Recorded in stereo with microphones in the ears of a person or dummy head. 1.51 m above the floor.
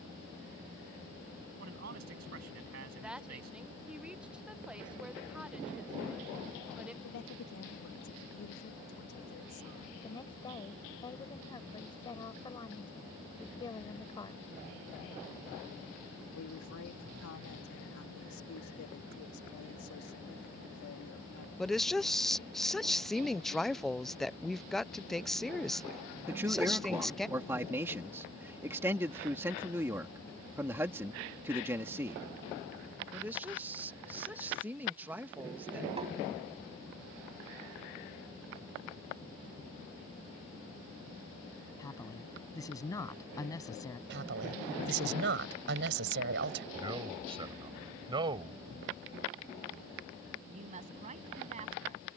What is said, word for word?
What an honest expression it has in That his face. evening, he reached the place where the cottage had stood. But if Better began at once with the beautiful tortillas inside. The next day, Edward and Humphrey set off for Lymington, with Billy on the cart. We refrain from commenting on how the excuse given to explain so significant a failure of plan. But it's just such seeming trifles that we've got to take seriously. The true Such Iroquois, things can or Five Nations, extended through central New York, from the Hudson to the Genesee. But it's just such seeming trifles that Happily, this is not a necessary. Happily, this is not a necessary alternative. No, Senator. No. You must write to the master.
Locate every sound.
1.6 s a man speaking: 75° right (ahead or behind)
3.0 s a woman speaking: 10° right (ahead or behind)
7.0 s a woman speaking: 70° left (ahead or behind)
10.0 s a woman speaking: 20° left (ahead or behind)
16.3 s a woman speaking: 85° left
21.6 s a woman speaking: centre (ahead or behind)
26.3 s a man speaking: 15° right (ahead or behind)
33.1 s a woman speaking: 15° right (ahead or behind)
36.0 s tapping: 40° right (ahead or behind)
41.8 s a woman speaking: 15° left (ahead or behind)
44.1 s a woman speaking: 70° right (ahead or behind)
46.7 s a man speaking: 35° right (ahead or behind)
50.5 s a woman speaking: 50° right (ahead or behind)